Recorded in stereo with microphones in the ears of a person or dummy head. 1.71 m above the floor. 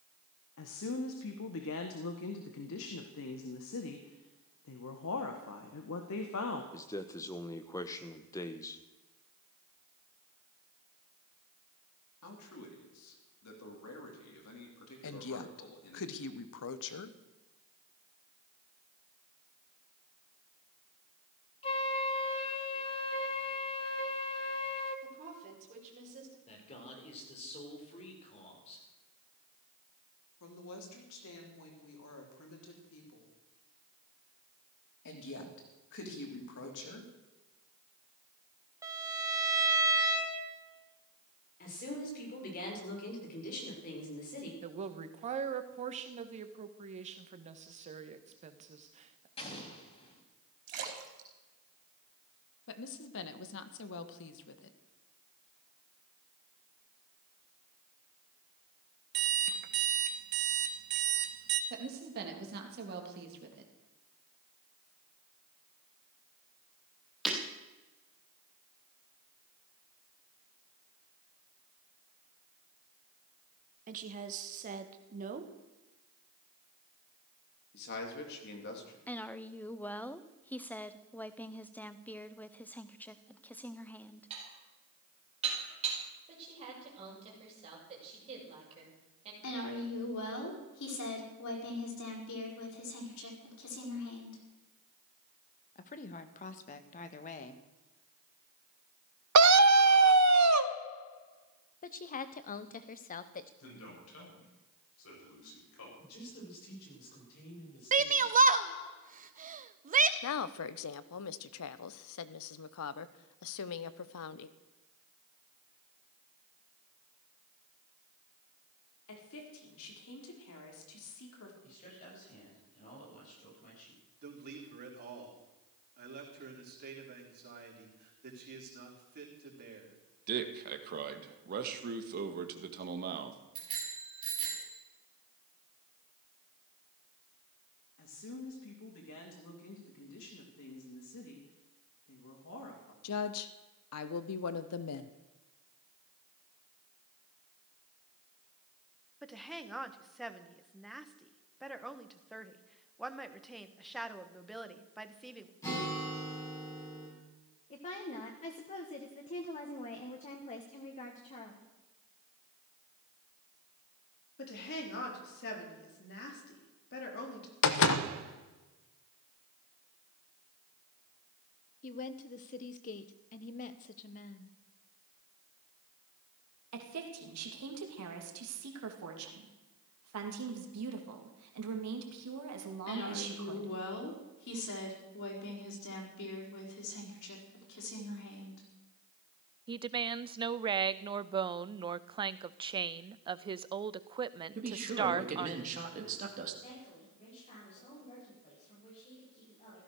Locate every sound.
0.6 s a woman speaking: 70° left (ahead or behind), 1.8 m
6.7 s a man speaking: 10° left (ahead or behind), 1.2 m
12.2 s a man speaking: 85° left, 4 m
15.0 s a woman speaking: 70° left (ahead or behind), 1.1 m
21.6 s a flute: 25° left (ahead or behind), 1.6 m
25.0 s a woman speaking: 45° right (ahead or behind), 5 m
26.5 s a man speaking: 30° left (ahead or behind), 5 m
30.4 s a woman speaking: 80° left, 4 m
35.0 s a woman speaking: 65° left (ahead or behind), 3.5 m
38.8 s a violin: 10° right (ahead or behind), 1.5 m
41.6 s a woman speaking: 45° left (ahead or behind), 6 m
44.6 s a woman speaking: 30° right (ahead or behind), 1.2 m
49.4 s an explosion: 35° left (ahead or behind), 2.5 m
50.7 s a splash: 50° right (ahead or behind), 4.5 m
52.7 s a woman speaking: 55° left (ahead or behind), 1.6 m
59.1 s an alarm clock: 50° right (ahead or behind), 1.6 m
61.7 s a woman speaking: 55° right (ahead or behind), 3 m
67.2 s breaking glass: centre (ahead or behind), 4 m
73.9 s a woman speaking: 45° right (ahead or behind), 1.6 m
77.7 s a man speaking: 50° left (ahead or behind), 3.5 m
79.1 s a woman speaking: 15° left (ahead or behind), 0.9 m
84.3 s dishes clattering: 35° right (ahead or behind), 5 m
86.3 s a woman speaking: 35° right (ahead or behind), 7 m
89.4 s a woman speaking: 80° left, 5 m
95.8 s a woman speaking: 35° left (ahead or behind), 1.4 m
99.3 s a scream: 85° right, 1.1 m
101.8 s a woman speaking: 45° left (ahead or behind), 1.0 m
103.6 s a man speaking: 75° left (ahead or behind), 9 m
106.0 s a woman speaking: 50° left (ahead or behind), 7.5 m
107.9 s a shout: 35° right (ahead or behind), 0.9 m
110.2 s a woman speaking: 80° left, 0.9 m
119.1 s a woman speaking: 70° left (ahead or behind), 4.5 m
121.6 s a man speaking: 35° left (ahead or behind), 8 m
124.2 s a man speaking: 45° right (ahead or behind), 3.5 m
130.3 s a man speaking: 50° right (ahead or behind), 2 m
133.6 s a bicycle bell: 30° right (ahead or behind), 9.5 m
138.0 s a woman speaking: 70° left (ahead or behind), 3 m
143.0 s a woman speaking: 80° left, 0.8 m
149.2 s a woman speaking: 5° left (ahead or behind), 1.2 m
155.6 s a guitar: 15° left (ahead or behind), 10 m
157.7 s a woman speaking: 40° left (ahead or behind), 1.5 m
164.4 s a woman speaking: 50° left (ahead or behind), 4 m
167.6 s a door slam: 65° left (ahead or behind), 1.0 m
171.8 s a woman speaking: 35° left (ahead or behind), 1.1 m
176.7 s a woman speaking: 85° right, 2.5 m
182.9 s a woman speaking: 80° left, 5 m
189.7 s a woman speaking: 20° right (ahead or behind), 0.5 m
194.6 s a man speaking: 45° right (ahead or behind), 2.5 m
196.6 s a woman speaking: 30° left (ahead or behind), 8 m